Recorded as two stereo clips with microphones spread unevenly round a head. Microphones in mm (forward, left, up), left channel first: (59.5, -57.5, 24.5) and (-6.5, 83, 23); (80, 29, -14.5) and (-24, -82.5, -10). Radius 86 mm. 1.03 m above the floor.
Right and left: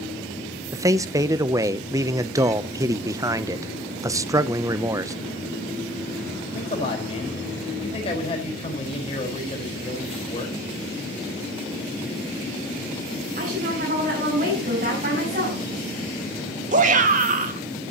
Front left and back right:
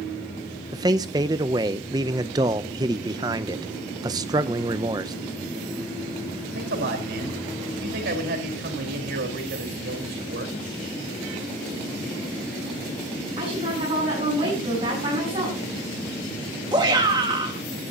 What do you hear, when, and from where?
0.7 s a man speaking: 170° left, 0.5 m
6.5 s a man speaking: 125° right, 4.5 m
13.4 s a woman speaking: 165° left, 7.5 m
16.7 s a shout: 160° left, 1.7 m